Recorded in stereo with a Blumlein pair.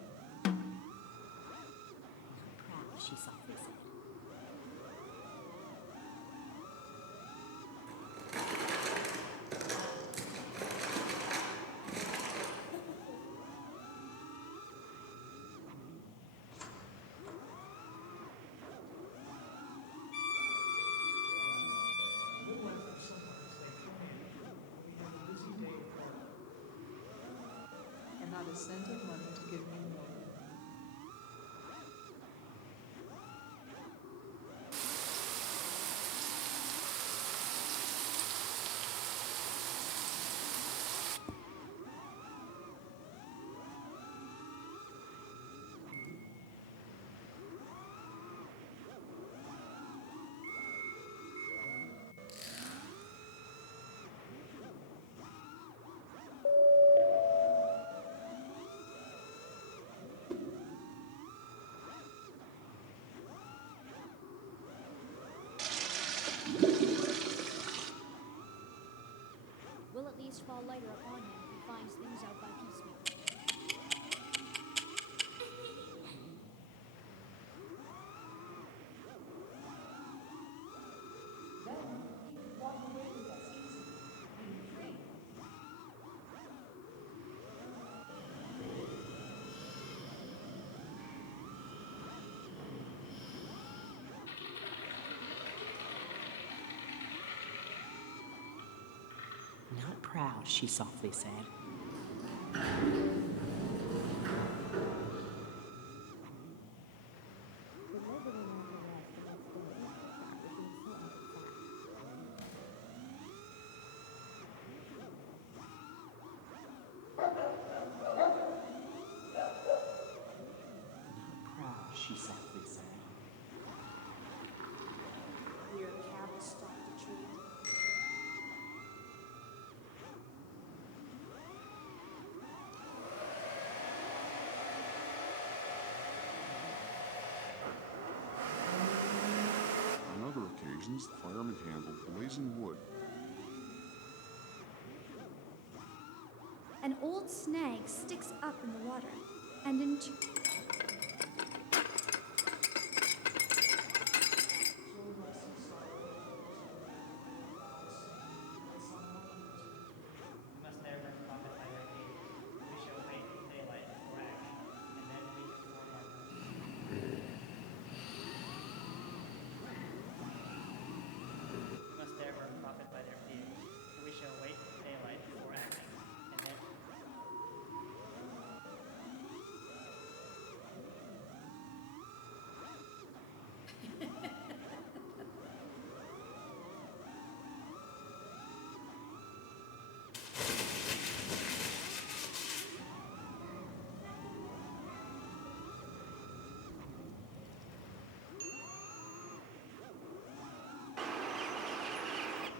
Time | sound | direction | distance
0.5 | a snare drum | 35° left | 0.8 m
2.3 | a woman speaking | 60° left | 1.2 m
7.9 | a drawer | 20° right | 5.5 m
12.6 | laughter | 55° left | 1.4 m
16.5 | a cupboard door | 10° left | 3 m
20.1 | a violin | 35° left | 9.5 m
22.3 | a man speaking | 70° left | 3.5 m
28.2 | a woman speaking | 40° left | 2 m
34.7 | frying | 40° right | 0.5 m
41.3 | tapping | 5° right | 0.7 m
45.9 | a microwave | 65° right | 1.8 m
52.3 | crushing | 20° left | 8 m
56.5 | a siren | 65° left | 3.5 m
60.3 | a whoosh | 5° right | 3.5 m
65.6 | a toilet flushing | 30° right | 1.2 m
69.8 | a woman speaking | 25° right | 1.2 m
73.0 | ticking | 10° right | 1.2 m
75.4 | a giggle | 60° right | 1.9 m
81.6 | a woman speaking | 35° right | 5.5 m
88.1 | breathing | 10° left | 6 m
94.3 | typing on a keyboard | 65° left | 3 m
99.7 | a woman speaking | 45° right | 0.9 m
101.6 | a sliding door | 30° right | 6 m
107.9 | a woman speaking | 65° left | 0.9 m
112.4 | an explosion | 60° left | 6 m
117.2 | a dog barking | 55° left | 1.9 m
121.1 | a woman speaking | 40° right | 2 m
123.6 | boiling | 65° right | 3.5 m
125.6 | a woman speaking | 15° right | 3 m
127.6 | a bell | 65° left | 8.5 m
132.7 | a hair dryer | 60° left | 8 m
137.6 | a blender | 55° right | 1.4 m
140.1 | a man speaking | 20° right | 0.7 m
142.9 | a child speaking | 35° left | 7 m
146.8 | a woman speaking | 20° right | 1.4 m
150.2 | cutlery clinking | 65° left | 0.6 m
154.8 | a woman speaking | 5° right | 9 m
160.5 | a man speaking | 40° left | 6 m
166.3 | breathing | 40° left | 0.6 m
171.9 | a man speaking | 50° right | 2.0 m
175.6 | a camera shutter | 65° right | 1.9 m
177.1 | a flute | 35° right | 5.5 m
183.7 | a giggle | 15° left | 3 m
190.1 | crumpling | 30° left | 3 m
192.8 | a child speaking | 25° right | 3.5 m
198.4 | a bell | 60° right | 2.5 m
201.0 | a bird | 25° right | 1.6 m